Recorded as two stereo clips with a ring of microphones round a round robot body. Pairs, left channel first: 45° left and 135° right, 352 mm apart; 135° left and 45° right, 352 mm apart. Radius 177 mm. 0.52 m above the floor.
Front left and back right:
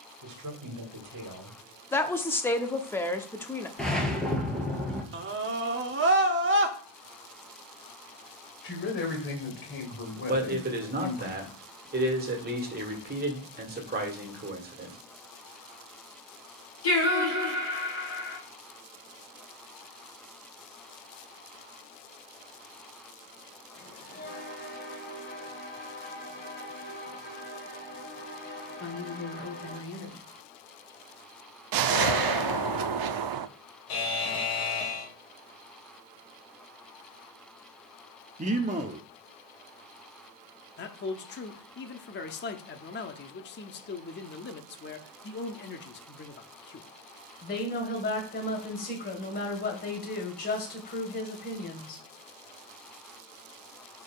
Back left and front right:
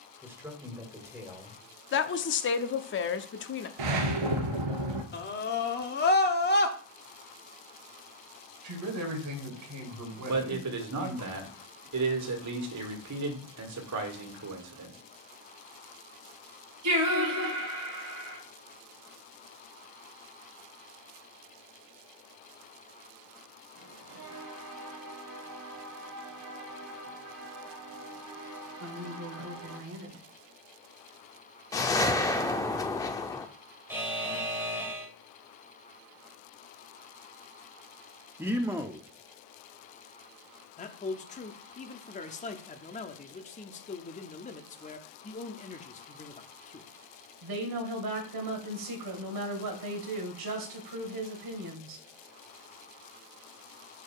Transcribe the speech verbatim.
He struck me at the tail. That was the state of affairs between us. Uh, she read everything that came her way. But if it is not that, it is at least a repeated and surprising coincidence. You. I knew you were open-handed. Emo. That holds true even for very slight abnormalities, which seem still within the limits where the own energies can bring about a cure. They know he'll back them up in secret no matter what they do, just to prove his opinions.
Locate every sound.
0.2 s a man speaking: 125° right, 2.0 m
1.9 s a woman speaking: 125° left, 0.7 m
3.8 s a whoosh: 45° right, 1.5 m
5.1 s a scream: 175° right, 1.2 m
8.6 s a man speaking: 10° right, 3 m
10.3 s a man speaking: 75° right, 1.7 m
16.8 s singing: 5° right, 5 m
23.8 s a bell: 15° right, 2.5 m
28.8 s a woman speaking: 5° right, 2 m
31.7 s a whoosh: 145° right, 0.5 m
33.9 s a buzzer: 40° left, 2.5 m
38.4 s a man speaking: 115° right, 0.6 m
40.8 s a man speaking: 80° left, 0.9 m
47.4 s a woman speaking: 20° right, 2 m